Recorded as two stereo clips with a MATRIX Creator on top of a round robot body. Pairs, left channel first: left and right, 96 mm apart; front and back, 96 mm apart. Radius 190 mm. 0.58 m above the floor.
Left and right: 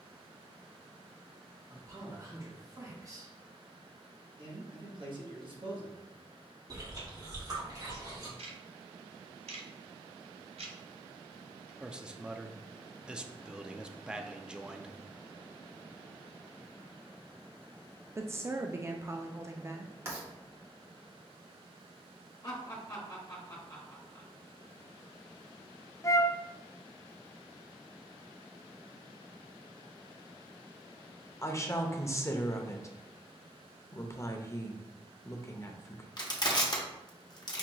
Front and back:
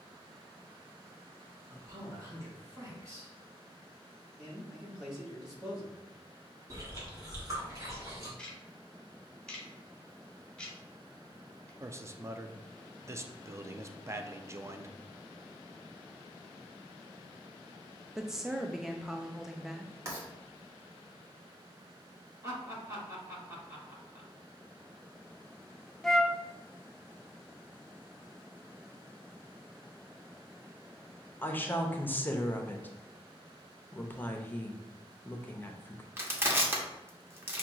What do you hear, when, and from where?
1.7 s a man speaking: 130° right, 1.2 m
4.4 s a man speaking: 95° right, 2.0 m
6.7 s chewing: 130° right, 1.9 m
8.4 s ticking: 80° right, 0.7 m
11.8 s a man speaking: 160° right, 0.6 m
18.1 s a woman speaking: 100° right, 0.6 m
20.1 s writing: 135° right, 1.5 m
22.4 s laughter: 130° left, 1.6 m
26.0 s a flute: 85° left, 0.5 m
31.4 s a woman speaking: 55° left, 0.8 m
36.2 s crushing: 120° left, 1.2 m